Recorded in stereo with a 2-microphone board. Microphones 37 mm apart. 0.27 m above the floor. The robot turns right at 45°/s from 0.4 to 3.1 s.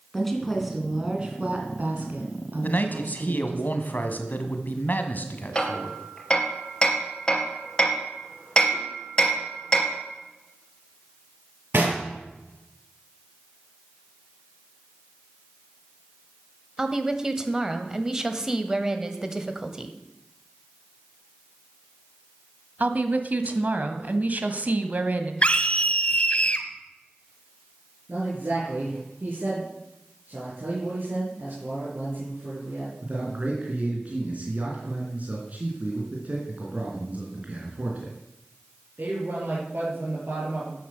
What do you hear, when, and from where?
0.1 s a woman speaking: 175° left, 3 m; by 3.6 s 60° right, 3 m
2.6 s a man speaking: 55° left (ahead or behind), 1.8 m
5.5 s hammering: 15° left (ahead or behind), 3.5 m
11.7 s knocking: 75° right (ahead or behind), 5.5 m
16.8 s a woman speaking: 15° right (ahead or behind), 1.3 m
22.8 s a woman speaking: 45° right (ahead or behind), 1.5 m
25.4 s a scream: 35° left (ahead or behind), 1.3 m
28.1 s a man speaking: 65° right (ahead or behind), 5.5 m
33.0 s a man speaking: 40° right (ahead or behind), 3.5 m
39.0 s a woman speaking: 70° right (ahead or behind), 6 m